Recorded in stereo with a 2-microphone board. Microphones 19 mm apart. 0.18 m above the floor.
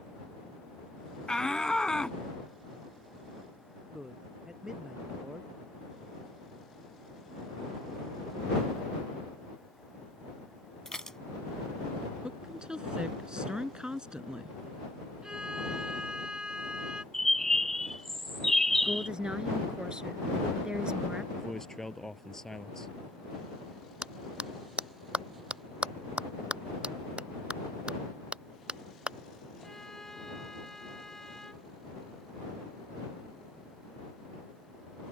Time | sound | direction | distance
1.3 | a shout | 45° left (ahead or behind) | ?
3.9 | a man speaking | 35° right (ahead or behind) | ?
10.8 | dishes clattering | 40° left (ahead or behind) | ?
12.2 | a woman speaking | 55° right (ahead or behind) | ?
15.2 | a violin | 50° right (ahead or behind) | ?
17.1 | a bird | 20° left (ahead or behind) | ?
18.9 | a woman speaking | 50° right (ahead or behind) | ?
21.3 | a man speaking | 30° left (ahead or behind) | ?
24.0 | a clap | 75° right (ahead or behind) | ?
29.6 | a violin | 25° left (ahead or behind) | ?